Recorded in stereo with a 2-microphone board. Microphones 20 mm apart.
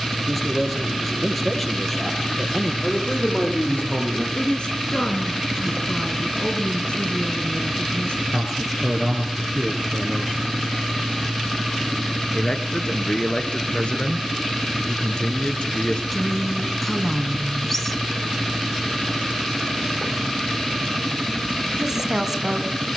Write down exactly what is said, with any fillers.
Mister Wilson's administration was uh, I mean, I would think it might be his home again. It is done, he replied, with overly infuriating recognition. Constance colored almost to tears for emotion. Elected and re-elected president, he continued to be a three kilometers. Missus Hale spoke.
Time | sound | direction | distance
0.3 | a man speaking | 10° left (ahead or behind) | 6.5 m
2.8 | a man speaking | 75° left (ahead or behind) | 8.5 m
4.3 | a woman speaking | 50° left (ahead or behind) | 2.5 m
8.3 | a man speaking | 15° left (ahead or behind) | 3 m
12.3 | a man speaking | 50° left (ahead or behind) | 2 m
16.1 | a woman speaking | 10° left (ahead or behind) | 2 m
21.8 | a woman speaking | 25° right (ahead or behind) | 1.8 m